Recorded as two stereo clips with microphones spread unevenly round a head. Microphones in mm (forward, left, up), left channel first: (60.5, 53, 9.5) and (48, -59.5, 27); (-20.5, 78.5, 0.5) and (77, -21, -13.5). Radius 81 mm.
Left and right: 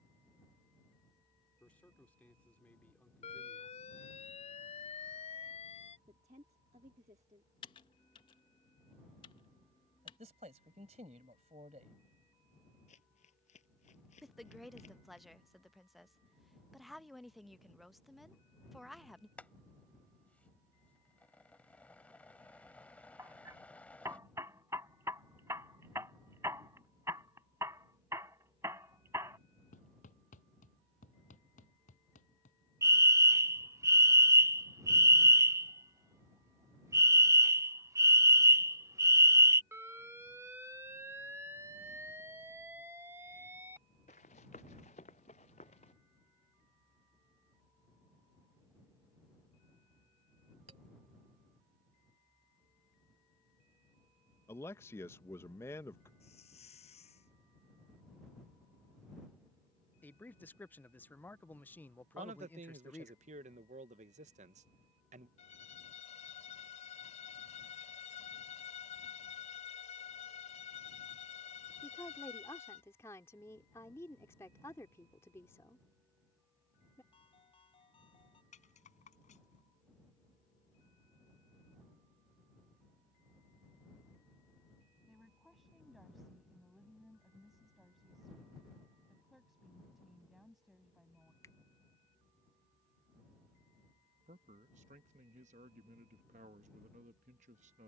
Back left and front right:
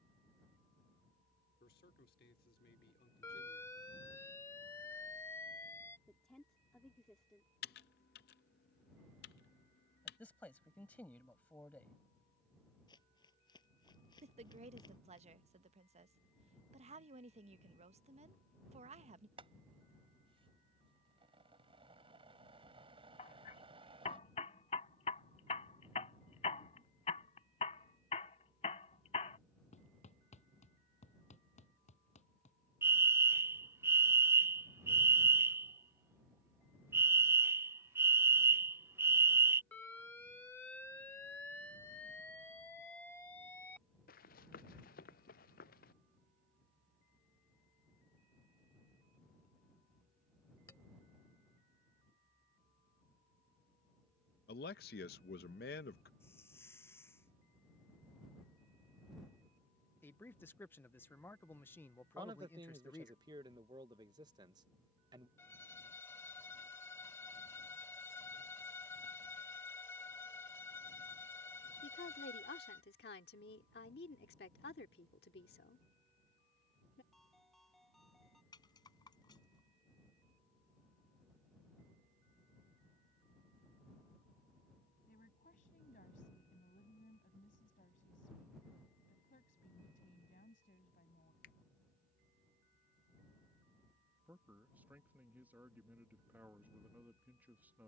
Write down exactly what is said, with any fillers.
Your circumstances may be uncongenial. The tent of existence. At this place we continued about four days. With the greatest of pleasure, said the princess. But have you anything you can roast them in? For I have... Alexius was a man of... A brief description of this remarkable machine will probably One of the interest things the which reader. Has appeared in the world of existence, and... Because Lady Ushant is kind to me, I needn't expect other people to be so. They were questioning Darcy in the living room of Missus Darcy's suite, the clerks being detained downstairs by Noel. Parker, strengthening his argumentative powers with another pinch of snuff,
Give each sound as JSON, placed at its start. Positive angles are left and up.
{"t": 1.6, "sound": "a man speaking", "azimuth_deg": 165}
{"t": 3.2, "sound": "an alarm", "azimuth_deg": 65}
{"t": 6.1, "sound": "a woman speaking", "azimuth_deg": -140}
{"t": 7.6, "sound": "typing on a keyboard", "azimuth_deg": 145}
{"t": 10.1, "sound": "a man speaking", "azimuth_deg": -145}
{"t": 12.9, "sound": "crumpling", "azimuth_deg": 75}
{"t": 14.2, "sound": "a woman speaking", "azimuth_deg": -5}
{"t": 19.4, "sound": "boiling", "azimuth_deg": 5}
{"t": 23.2, "sound": "hammering", "azimuth_deg": -170}
{"t": 29.7, "sound": "hammering", "azimuth_deg": 100}
{"t": 32.8, "sound": "a fire alarm", "azimuth_deg": -60}
{"t": 39.7, "sound": "an alarm", "azimuth_deg": -155}
{"t": 44.1, "sound": "running footsteps", "azimuth_deg": 130}
{"t": 50.7, "sound": "a clink", "azimuth_deg": -150}
{"t": 54.5, "sound": "a man speaking", "azimuth_deg": 150}
{"t": 56.2, "sound": "a hiss", "azimuth_deg": 65}
{"t": 60.0, "sound": "a man speaking", "azimuth_deg": 70}
{"t": 62.1, "sound": "a man speaking", "azimuth_deg": -105}
{"t": 65.4, "sound": "a violin", "azimuth_deg": 65}
{"t": 71.8, "sound": "a woman speaking", "azimuth_deg": 160}
{"t": 77.1, "sound": "a ringtone", "azimuth_deg": 45}
{"t": 78.5, "sound": "a rattle", "azimuth_deg": 80}
{"t": 85.1, "sound": "a woman speaking", "azimuth_deg": 175}
{"t": 91.4, "sound": "a finger snap", "azimuth_deg": 140}
{"t": 94.3, "sound": "a man speaking", "azimuth_deg": -125}